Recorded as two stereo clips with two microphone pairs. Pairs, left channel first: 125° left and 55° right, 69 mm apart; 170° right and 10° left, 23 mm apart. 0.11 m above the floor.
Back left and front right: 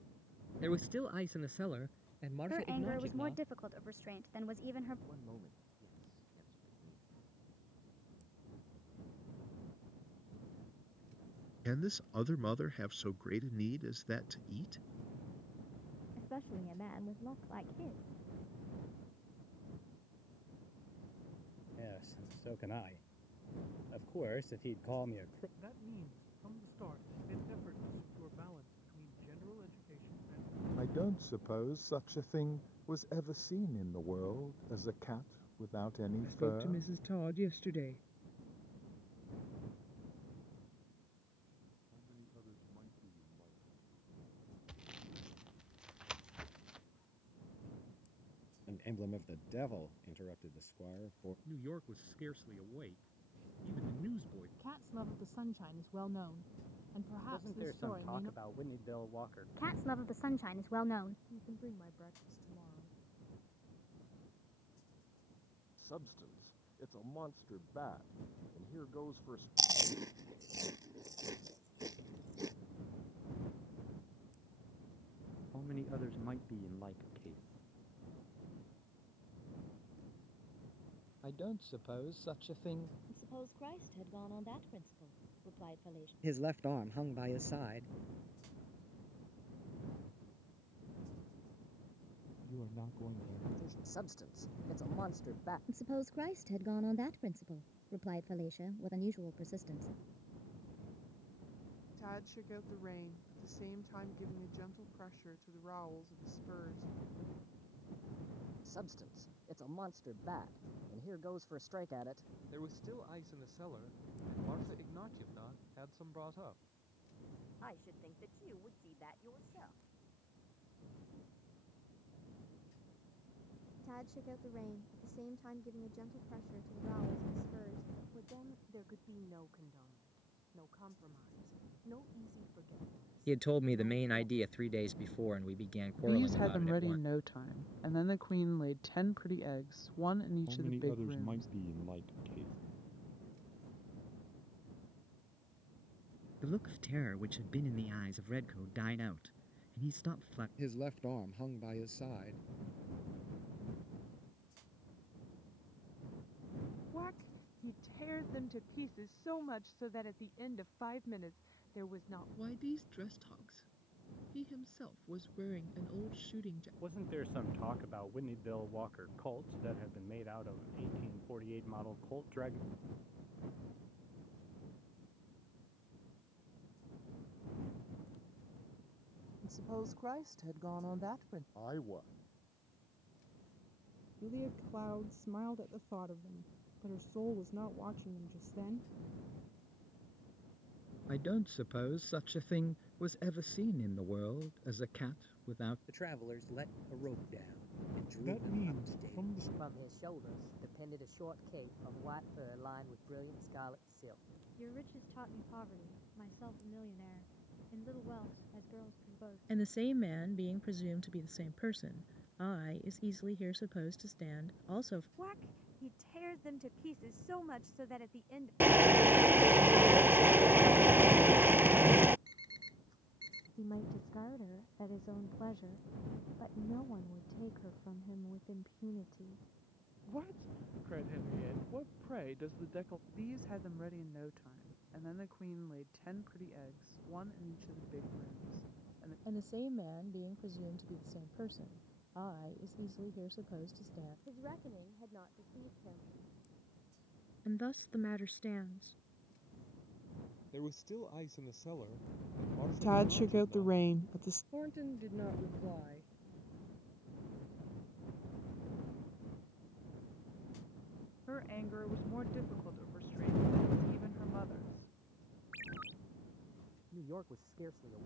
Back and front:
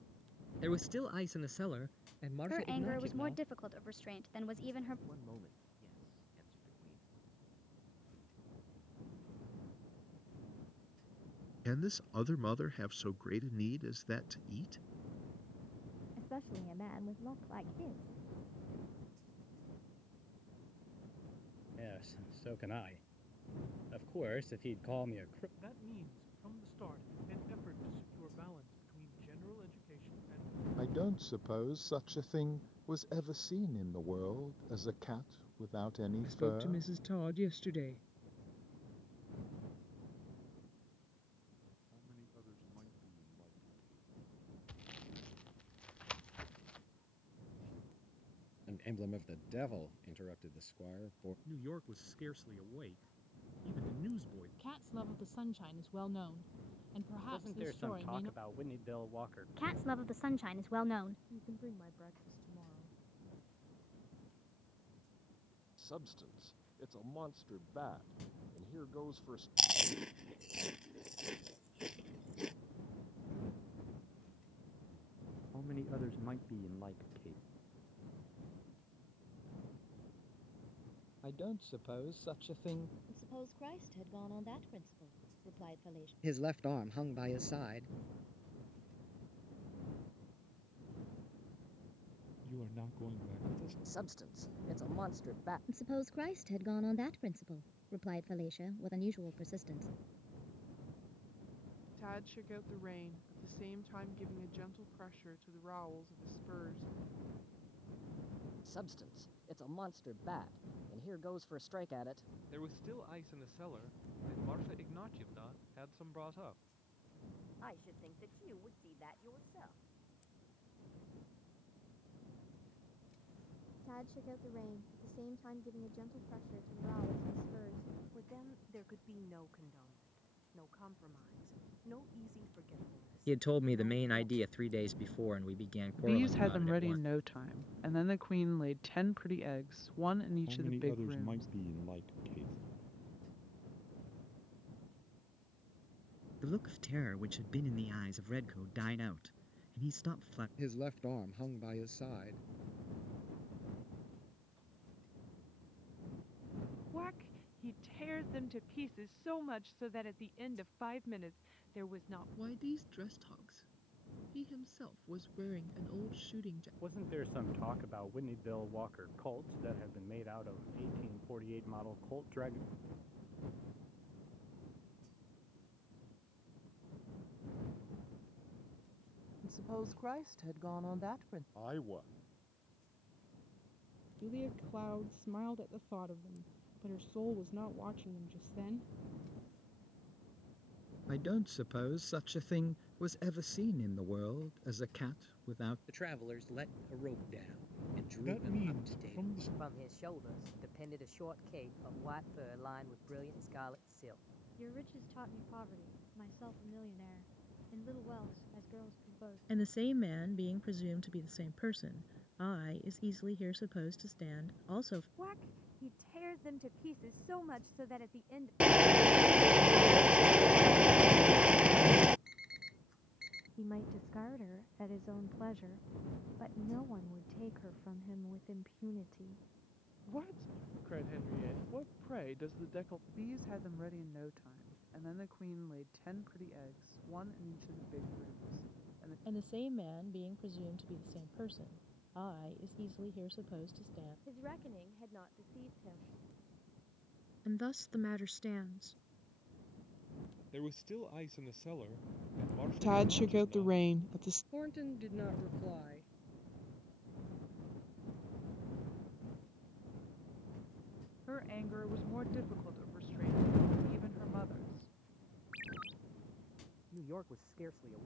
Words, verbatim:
There was still ice in the cellar, and Marcia Her anger was more difficult of restraint than was even her... One moment, yes, answered the queen. Can this other mother have so great a need as that to eat? Especially a man with luck like his. Yes, so can I. Of course, if he'd call me a crook... That means, from the start, an effort to secure balance between general education and... I don't suppose such a thing was ever seen in the world as a cat without any I fur. I spoke to Missus Todd yesterday. How many others might be in life? An emblem of the devil, interrupted the squire. For New York was scarcely awake. Even the newsboy. Cats' love of the sunshine is well known, and perhaps Wasn't this there story some talk may about Whitney Bill Walker? Cat's love of the sunshine is well known. You can bring my breakfast tomorrow. Substance. It's a monster bat, and here goes for. How many others might be in like Kate? I don't suppose such a thing. Suppose Christ had gone on that principle, replied Felicia. His left arm hung by his side. You are not going back. Substance. It's a monster bat. Suppose Christ had gone on that principle, replied Felicia with unusual persistence. Tad shook out the rein, at the same time giving a gentle pressure to the rowels of his spurs. Substance. It's a monster bat, and here goes for a strike at it. There was still ice in the cellar, and Marfa Ignatyevna had some brought up. I should think that you would see that yourself. Tad shook out the rein, at the same time giving a gentle pressure to the rowels of his spurs. For them, there could be no condonement, no compromise, no easy forgetfulness. He had told me the main idea three days before, and we began quarreling about it. These had them ready in no time, and then the queen laid ten pretty eggs, one in each of the big rooms. How many others might be in like Kate? The look of terror which had been in the eyes of Redcoat died out, and he stopped flat. His left arm hung by his side. Whack! He tears them to pieces so much so that at the end of five minutes there was not... Why these dress togs? He himself was wearing an old shooting jacket. Wasn't there some talk about Whitney Bill Walker Colts that had been made out of eighteen forty-eight model Colt Dragon? And suppose Christ had gone on that print. I what? Julia Cloud smiled at the thought of them, but her soul was not watching them just then. I don't suppose such a thing was ever seen in the world as a cat without... The travelers let a rope down and drew that him up to date. From, from his shoulders depended a short cape of white fur lined with brilliant scarlet silk. Your riches taught me poverty, myself a millionaire, and little wealth as girls could boast. And the same man being presumed to be the same person, I is easily here supposed to stand also... Whack! He tears them to pieces so much so that at the end... He might discard her at his own pleasure, but no one would take her from him with impunity. What? Cried Henriette. What, pray, does the decal... Bees had them ready in no time, and then the queen laid ten pretty eggs, one in each of the big rooms. And the, and the same man being presumed to be the same person, I is easily here supposed to stand. His reckoning had not deceived him. And thus the matter stands. There was still ice in the cellar, and Marfa Tad shook out the rein at the... Thornton did not reply. Her anger was more difficult of restraint than even her mother's. New York was scarcely a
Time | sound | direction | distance
0.6 | a man speaking | 10° right | ?
2.5 | a woman speaking | 105° right | ?
5.1 | a man speaking | 75° right | ?
11.7 | a man speaking | 130° right | ?
16.2 | a woman speaking | 165° right | ?
21.8 | a man speaking | 150° left | ?
25.6 | a man speaking | 100° right | ?
30.8 | a man speaking | 75° left | ?
36.2 | a woman speaking | 150° left | ?
41.9 | a man speaking | 45° right | ?
44.7 | sawing | 130° right | ?
48.7 | a man speaking | 165° left | ?
51.5 | a man speaking | 50° right | ?
54.6 | a woman speaking | 95° right | ?
57.3 | a man speaking | 100° left | ?
59.6 | a woman speaking | 80° left | ?
61.3 | a woman speaking | 170° left | ?
65.8 | a man speaking | 70° left | ?
69.6 | chewing | 50° right | ?
75.5 | a man speaking | 160° right | ?
81.2 | a man speaking | 165° right | ?
83.1 | a woman speaking | 175° right | ?
86.2 | a man speaking | 10° right | ?
92.4 | a man speaking | 115° left | ?
93.8 | a man speaking | 95° left | ?
95.7 | a woman speaking | 55° right | ?
102.0 | a woman speaking | 165° left | ?
108.7 | a man speaking | 85° right | ?
112.5 | a man speaking | 30° right | ?
117.6 | a woman speaking | 175° right | ?
123.8 | a woman speaking | 135° right | ?
128.1 | a woman speaking | 45° right | ?
133.3 | a man speaking | 160° right | ?
136.0 | a woman speaking | 110° left | ?
140.5 | a man speaking | 125° right | ?
146.4 | a man speaking | 5° right | ?
150.6 | a man speaking | 165° right | ?
156.9 | a woman speaking | 95° left | ?
162.4 | a woman speaking | 65° left | ?
166.8 | a man speaking | 15° left | ?
179.4 | a woman speaking | 25° right | ?
181.6 | a man speaking | 130° left | ?
184.2 | a woman speaking | 15° right | ?
191.1 | a man speaking | 100° left | ?
195.9 | a man speaking | 120° left | ?
198.2 | a man speaking | 160° left | ?
199.6 | a man speaking | 55° right | ?
204.6 | a woman speaking | 170° right | ?
209.5 | a woman speaking | 155° right | ?
215.2 | a woman speaking | 25° left | ?
218.6 | crushing | straight ahead | ?
222.3 | an alarm clock | 55° right | ?
223.6 | a woman speaking | 120° left | ?
230.1 | a woman speaking | 120° right | ?
233.1 | a woman speaking | 20° left | ?
239.2 | a woman speaking | 20° right | ?
244.3 | a woman speaking | 75° right | ?
247.4 | a woman speaking | 85° left | ?
250.5 | a man speaking | 135° left | ?
252.8 | a woman speaking | 80° left | ?
254.5 | a woman speaking | 75° right | ?
261.3 | a woman speaking | 175° right | ?
265.5 | a ringtone | 5° left | ?
266.9 | a man speaking | 40° right | ?